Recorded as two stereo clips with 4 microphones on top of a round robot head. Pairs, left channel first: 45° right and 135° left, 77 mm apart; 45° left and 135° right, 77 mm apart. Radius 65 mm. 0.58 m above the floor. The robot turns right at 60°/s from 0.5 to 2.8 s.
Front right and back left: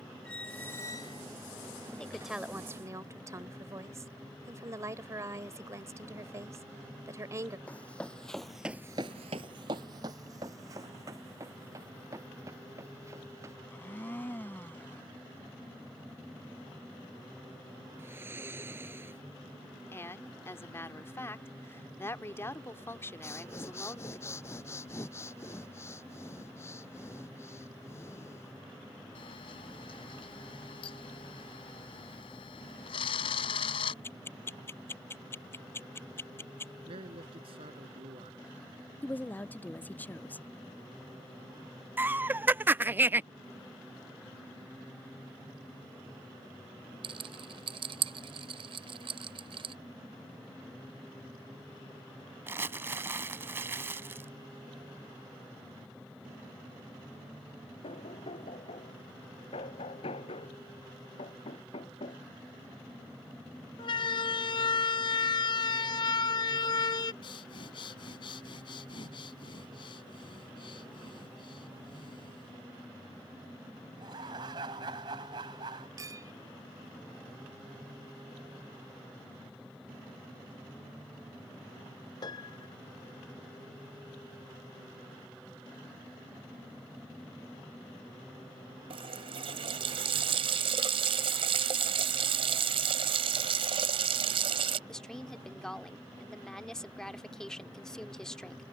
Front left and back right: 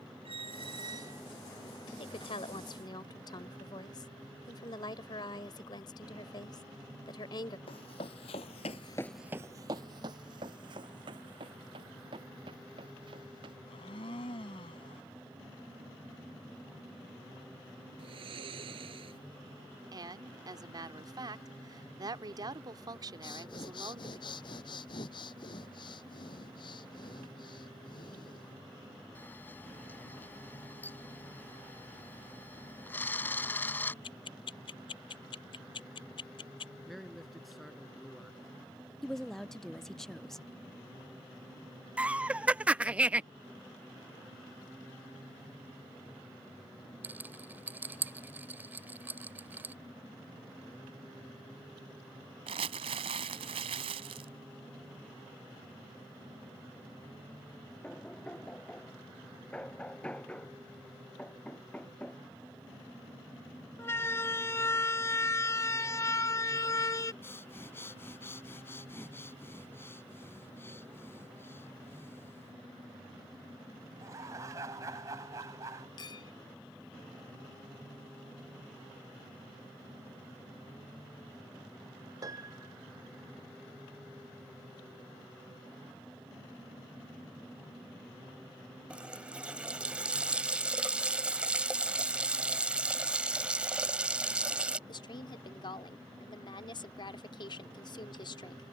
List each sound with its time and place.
0.2 s a squeak: 125° right; by 1.3 s 75° right
1.9 s a woman speaking: 30° left; by 7.6 s 80° left
7.7 s running footsteps: 30° left; by 13.6 s 165° right
13.7 s a blender: 25° left
18.0 s snoring: 160° right
19.9 s a woman speaking: 105° right
23.2 s breathing: 15° left
29.1 s a camera shutter: 25° right
34.0 s ticking: 15° left
36.9 s a man speaking: 135° left
39.0 s a woman speaking: 35° right
42.0 s laughter: 165° left
47.0 s a rattle: 155° left
52.5 s crumpling: 160° right
57.8 s knocking: 35° right
63.8 s a siren: 20° right; by 67.1 s 5° right
67.2 s breathing: 20° right
74.0 s laughter: 170° left
76.0 s a clink: 85° left
82.2 s a piano: 85° right
88.9 s a running tap: 145° left
94.9 s a woman speaking: 40° left